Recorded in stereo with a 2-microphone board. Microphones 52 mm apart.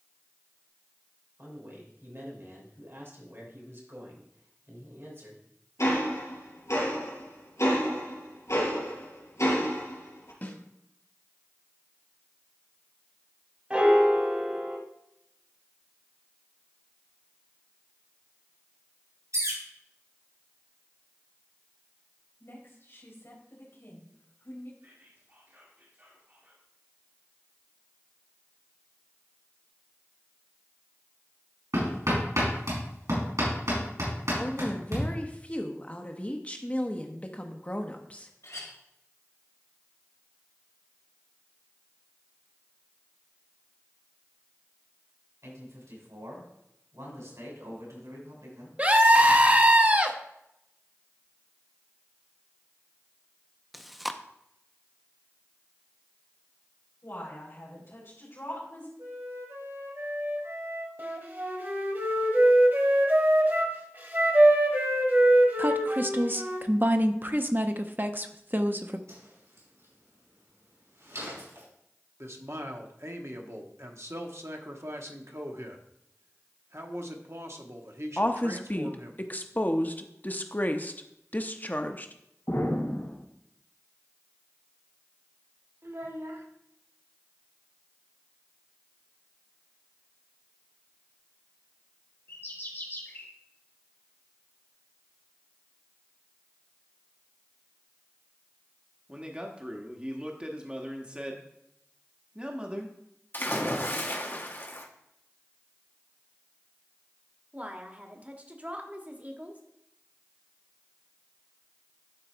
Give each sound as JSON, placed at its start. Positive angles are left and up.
{"t": 1.4, "sound": "a man speaking", "side_deg": -50, "distance_m": 3.0}
{"t": 5.8, "sound": "ticking", "side_deg": 65, "distance_m": 3.0}
{"t": 10.4, "sound": "a snare drum", "side_deg": 40, "distance_m": 1.7}
{"t": 13.7, "sound": "a piano", "side_deg": -25, "distance_m": 1.5}
{"t": 19.3, "sound": "a bird", "side_deg": -75, "distance_m": 2.0}
{"t": 22.4, "sound": "a woman speaking", "side_deg": 50, "distance_m": 3.0}
{"t": 24.8, "sound": "whispering", "side_deg": -45, "distance_m": 2.0}
{"t": 31.7, "sound": "hammering", "side_deg": -80, "distance_m": 4.5}
{"t": 34.4, "sound": "a woman speaking", "side_deg": 25, "distance_m": 0.9}
{"t": 38.4, "sound": "a clink", "side_deg": 75, "distance_m": 3.0}
{"t": 45.4, "sound": "a man speaking", "side_deg": -80, "distance_m": 5.5}
{"t": 48.8, "sound": "a scream", "side_deg": -30, "distance_m": 0.9}
{"t": 53.7, "sound": "chewing", "side_deg": 0, "distance_m": 0.5}
{"t": 57.0, "sound": "a woman speaking", "side_deg": 55, "distance_m": 4.0}
{"t": 59.0, "sound": "a flute", "side_deg": -70, "distance_m": 2.5}
{"t": 61.0, "sound": "a flute", "side_deg": -40, "distance_m": 1.5}
{"t": 65.6, "sound": "a woman speaking", "side_deg": -40, "distance_m": 0.7}
{"t": 69.1, "sound": "a whoosh", "side_deg": -70, "distance_m": 5.5}
{"t": 72.2, "sound": "a man speaking", "side_deg": -60, "distance_m": 1.1}
{"t": 78.2, "sound": "a woman speaking", "side_deg": 35, "distance_m": 0.7}
{"t": 82.5, "sound": "an explosion", "side_deg": 65, "distance_m": 3.5}
{"t": 85.8, "sound": "a child speaking", "side_deg": -65, "distance_m": 1.7}
{"t": 92.3, "sound": "a bird", "side_deg": 45, "distance_m": 1.9}
{"t": 99.1, "sound": "a man speaking", "side_deg": -20, "distance_m": 1.0}
{"t": 103.3, "sound": "a splash", "side_deg": 40, "distance_m": 1.2}
{"t": 107.5, "sound": "a woman speaking", "side_deg": -30, "distance_m": 1.2}